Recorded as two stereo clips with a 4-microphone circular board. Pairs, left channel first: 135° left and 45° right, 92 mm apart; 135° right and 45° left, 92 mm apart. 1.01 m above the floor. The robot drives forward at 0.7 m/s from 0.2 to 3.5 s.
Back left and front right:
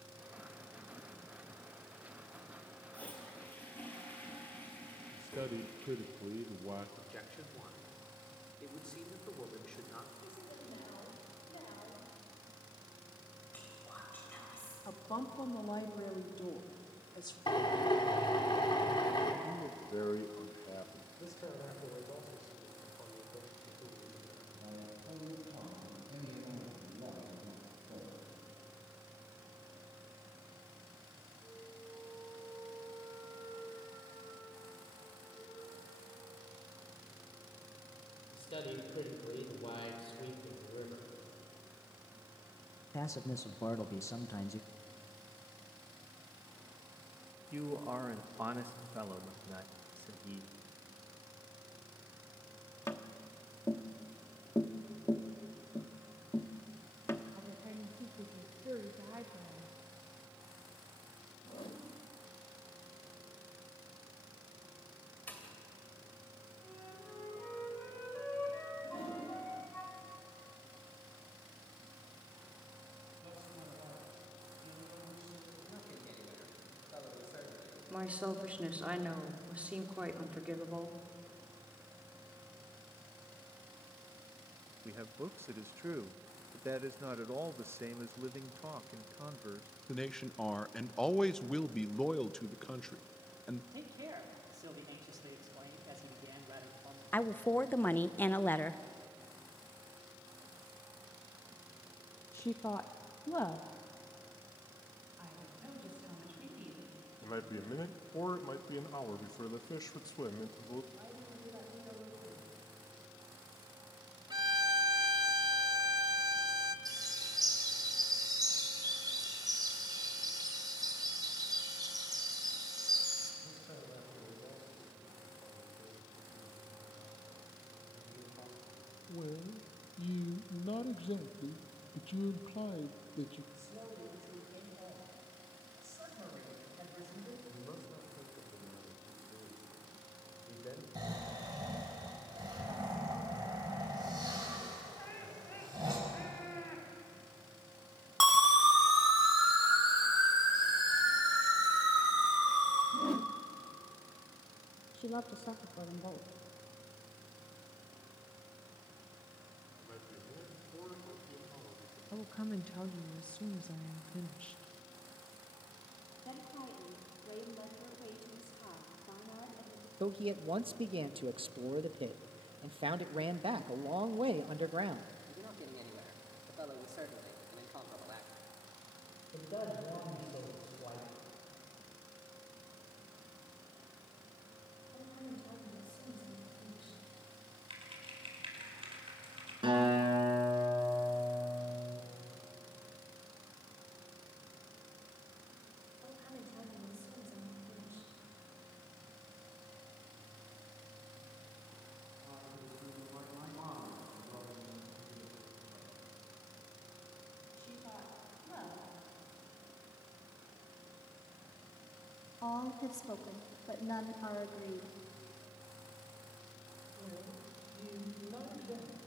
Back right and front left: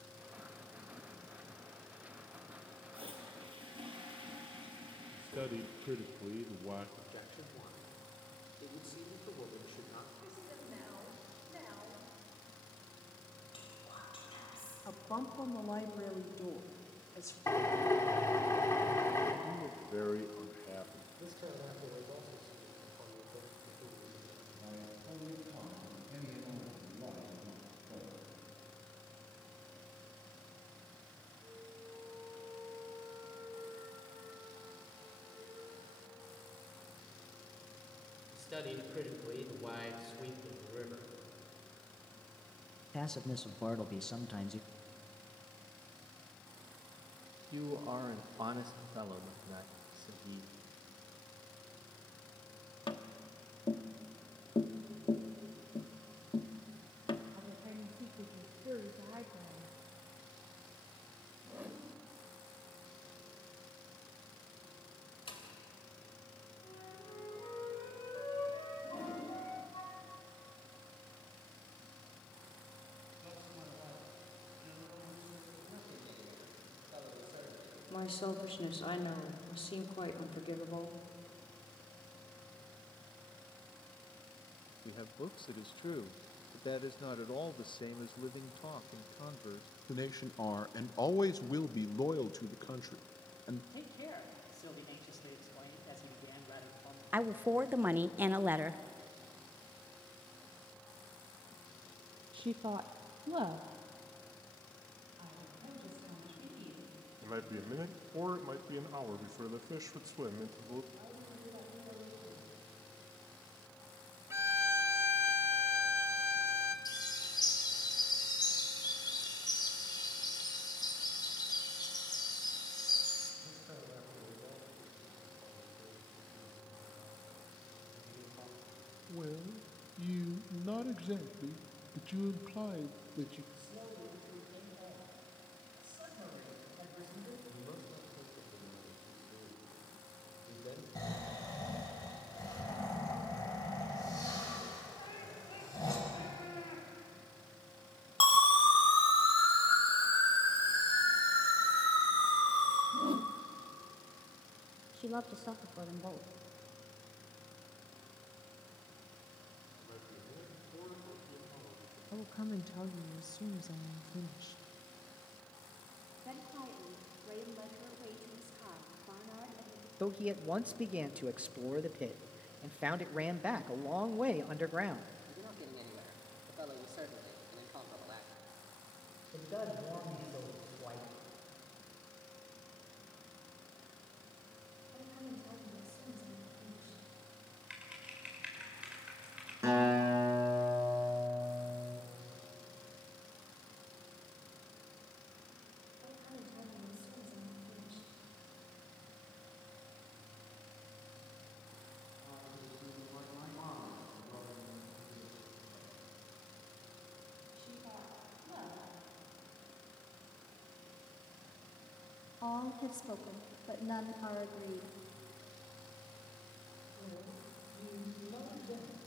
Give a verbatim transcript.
Studied critically the whack. Objection one. It would seem that the woman should not. Now, now. A bump on the library door. As you look very unhappy. This time afterwards also seemed upon your book. I only talk to anyone who loves my book. Studied critically the wide sweep of the river. Passiveness of Bartleby sometimes. You, you are an honest fellow, Macbeth, said he. I've been hiding secrets with furries to hide from me. My selfishness, I know, will seem quite unforgivable. We have books, it is true, but that is not at all the same as living talk in converse. The nation are, and always will be, loyal to the country. And take care, Sylvie anxiously exclaimed as he began rather clumsily. I will forward the money and a letter. She thought, well, it might be a minute, or it might be an hour before the fish would swim into the... Well, you, not exactly, but you implied that you... She loved to suffer for them both. I will come and tell you as soon as I am finished. Then quietly, Wade led her away to his cot, Barnard and... Though he at once began to explore the pit, and found it ran back a long way underground. You're not getting anywhere. The fellow was certainly an incomparable actor. It does warm me so quite. All have spoken, but none are agreed.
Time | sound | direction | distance
2.9 | a toilet flushing | 60° left | 4.5 m
5.1 | a man speaking | 15° right | 1.0 m
7.0 | a man speaking | 145° right | 3 m
10.2 | a woman speaking | 125° left | 5 m
13.5 | whispering | 155° right | 4.5 m
14.8 | a woman speaking | 170° left | 2 m
17.5 | a drill | 165° left | 2 m
19.4 | a man speaking | 160° left | 1.3 m
21.2 | a man speaking | 80° left | 4.5 m
24.5 | a man speaking | 15° right | 5 m
31.4 | a flute | 90° left | 9 m
38.3 | a man speaking | 135° left | 4.5 m
42.9 | a man speaking | 145° left | 0.8 m
47.5 | a man speaking | 15° left | 1.2 m
52.9 | tapping | 165° right | 1.1 m
57.4 | a woman speaking | 5° left | 1.6 m
61.5 | a whoosh | 115° left | 1.8 m
65.3 | a pop | 155° right | 3 m
66.6 | a flute | 155° right | 6.5 m
68.8 | a whoosh | 155° left | 7.5 m
73.2 | a man speaking | 25° right | 8.5 m
75.5 | a man speaking | 70° left | 7 m
77.9 | a woman speaking | 120° right | 2 m
84.8 | a man speaking | 110° right | 0.6 m
89.9 | a man speaking | 145° right | 0.6 m
93.7 | a man speaking | 90° right | 3 m
97.1 | a woman speaking | 90° left | 0.7 m
102.3 | a woman speaking | 75° left | 0.7 m
105.2 | a woman speaking | 30° left | 8 m
107.2 | a man speaking | 90° left | 1.1 m
110.9 | a woman speaking | 25° left | 5.5 m
114.3 | a violin | 10° right | 1.5 m
116.8 | a bird | 95° right | 3.5 m
123.4 | a man speaking | 105° left | 5.5 m
129.1 | a man speaking | 130° left | 0.9 m
133.6 | a woman speaking | 15° left | 6 m
137.5 | a man speaking | 165° right | 3.5 m
140.9 | snoring | 90° right | 5.5 m
145.0 | laughter | 165° right | 6 m
148.2 | a siren | 130° right | 5 m
152.9 | a whoosh | 55° left | 0.8 m
154.9 | a woman speaking | 125° left | 1.0 m
159.8 | a man speaking | 150° right | 3 m
162.1 | a woman speaking | 155° right | 0.9 m
166.2 | a woman speaking | 105° left | 2.0 m
170.0 | a man speaking | 30° right | 0.9 m
175.3 | a man speaking | 5° left | 2.5 m
179.3 | a man speaking | 155° left | 3.5 m
184.9 | a woman speaking | 105° left | 5.5 m
187.7 | typing on a keyboard | 35° right | 5 m
189.6 | a guitar | 15° right | 5.5 m
196.0 | a woman speaking | 20° left | 5.5 m
202.2 | a man speaking | 95° right | 7.5 m
207.6 | a woman speaking | 70° left | 8 m
212.4 | a woman speaking | 175° right | 1.9 m
217.0 | a man speaking | 120° right | 4.5 m